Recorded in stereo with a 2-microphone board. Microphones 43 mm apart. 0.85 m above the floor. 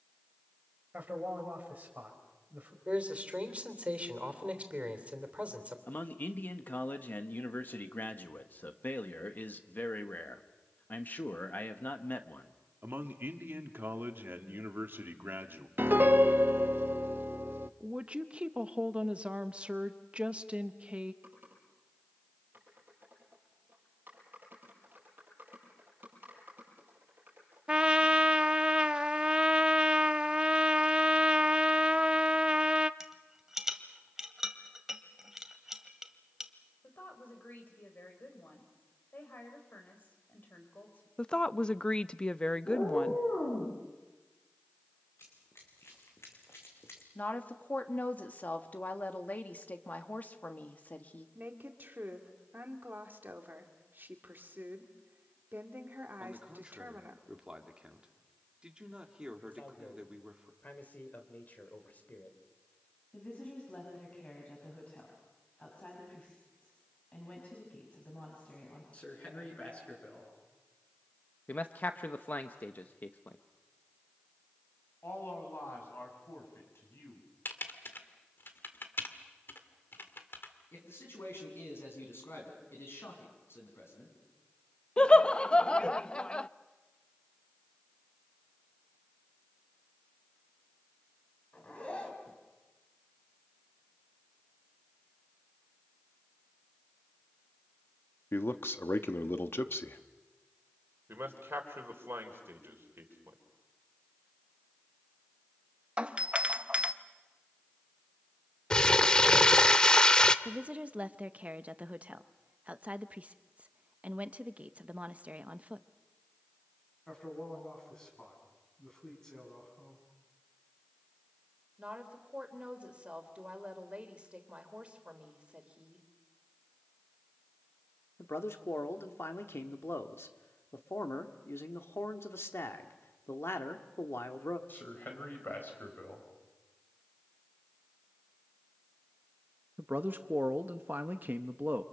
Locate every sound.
0.9 s a man speaking: 35° right (ahead or behind), 4 m
2.9 s a man speaking: 35° right (ahead or behind), 3 m
5.9 s a man speaking: 45° left (ahead or behind), 1.4 m
12.8 s a man speaking: 60° right (ahead or behind), 1.7 m
15.8 s a piano: 55° right (ahead or behind), 0.6 m
17.8 s a woman speaking: 30° right (ahead or behind), 1.1 m
21.2 s typing on a keyboard: 45° right (ahead or behind), 6 m
27.7 s a trumpet: 25° right (ahead or behind), 0.5 m
33.0 s a rattle: 10° right (ahead or behind), 1.5 m
36.8 s a woman speaking: 45° left (ahead or behind), 4.5 m
41.2 s a woman speaking: 20° left (ahead or behind), 0.6 m
42.7 s a cat meowing: 65° left (ahead or behind), 9.5 m
45.2 s running footsteps: 80° left, 5 m; by 47.0 s 75° left (ahead or behind), 3.5 m
47.1 s a woman speaking: 40° left (ahead or behind), 1.5 m
51.4 s a woman speaking: 50° right (ahead or behind), 2.5 m
56.2 s a man speaking: 20° right (ahead or behind), 2.5 m
59.5 s a man speaking: 40° left (ahead or behind), 3 m
63.1 s a woman speaking: 30° left (ahead or behind), 5.5 m
68.9 s a man speaking: 30° left (ahead or behind), 8 m
71.5 s a man speaking: 40° left (ahead or behind), 0.8 m
75.0 s a man speaking: 70° left (ahead or behind), 6.5 m
77.5 s typing on a keyboard: 60° left (ahead or behind), 1.9 m
80.7 s a man speaking: 70° left (ahead or behind), 6.5 m
85.0 s laughter: 20° left (ahead or behind), 0.6 m
91.5 s a zipper: 30° left (ahead or behind), 3.5 m
98.3 s a man speaking: 60° left (ahead or behind), 1.2 m
101.1 s a man speaking: 65° right (ahead or behind), 3.5 m
106.0 s a doorbell: 30° right (ahead or behind), 0.9 m
108.7 s crumpling: 20° left (ahead or behind), 0.7 m
110.5 s a woman speaking: 35° right (ahead or behind), 0.9 m
117.1 s a man speaking: 20° left (ahead or behind), 6.5 m
121.8 s a woman speaking: 30° right (ahead or behind), 2.5 m
128.2 s a man speaking: 75° left (ahead or behind), 1.6 m
134.7 s a man speaking: 50° left (ahead or behind), 5 m
139.8 s a man speaking: 50° right (ahead or behind), 0.8 m